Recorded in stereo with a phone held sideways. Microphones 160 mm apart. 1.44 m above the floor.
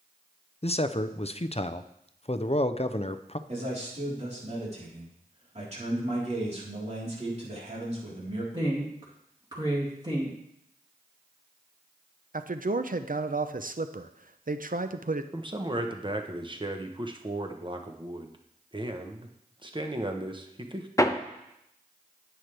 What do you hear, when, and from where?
0.6 s a man speaking: 40° left (ahead or behind), 0.6 m
3.5 s a man speaking: 45° right (ahead or behind), 4 m
8.5 s a woman speaking: 25° right (ahead or behind), 2.5 m
12.3 s a man speaking: 60° right (ahead or behind), 0.6 m
15.3 s a man speaking: 30° right (ahead or behind), 1.1 m
21.0 s hammering: 20° left (ahead or behind), 0.7 m